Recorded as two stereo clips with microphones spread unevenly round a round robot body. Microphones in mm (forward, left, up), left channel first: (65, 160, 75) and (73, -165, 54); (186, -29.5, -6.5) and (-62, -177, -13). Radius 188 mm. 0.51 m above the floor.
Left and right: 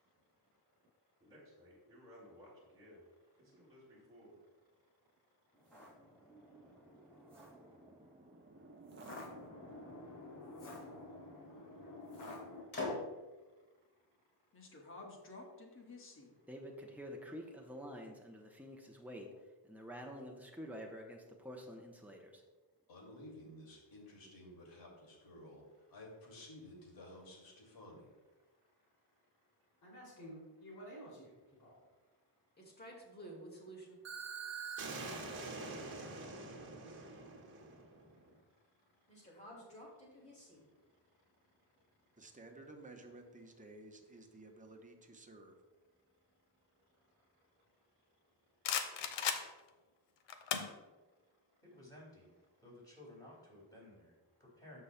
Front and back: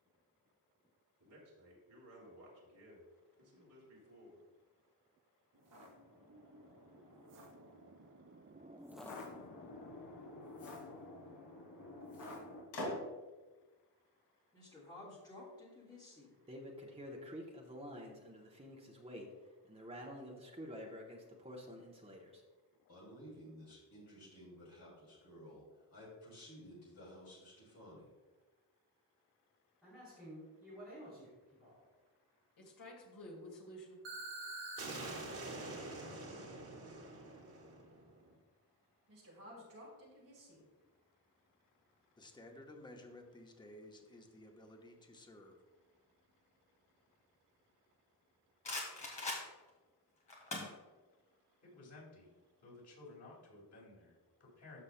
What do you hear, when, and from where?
1.2 s a man speaking: 165° right, 2 m
5.5 s footsteps: straight behind, 2.5 m; by 9.9 s 20° right, 1.0 m
8.9 s footsteps: 35° left, 1.4 m; by 12.6 s 70° left, 3 m
12.7 s a door slam: 35° left, 2.5 m
14.5 s a woman speaking: 100° left, 1.3 m
16.5 s a man speaking: 155° right, 0.8 m
22.9 s a man speaking: 85° left, 2.5 m
29.8 s a man speaking: 125° left, 2.5 m
32.6 s a woman speaking: 30° left, 1.8 m
34.0 s an explosion: 130° right, 1.4 m
39.1 s a woman speaking: 160° left, 1.9 m
42.2 s a man speaking: 40° right, 1.0 m
48.6 s a rattle: 105° left, 0.6 m
51.6 s a man speaking: 10° left, 4 m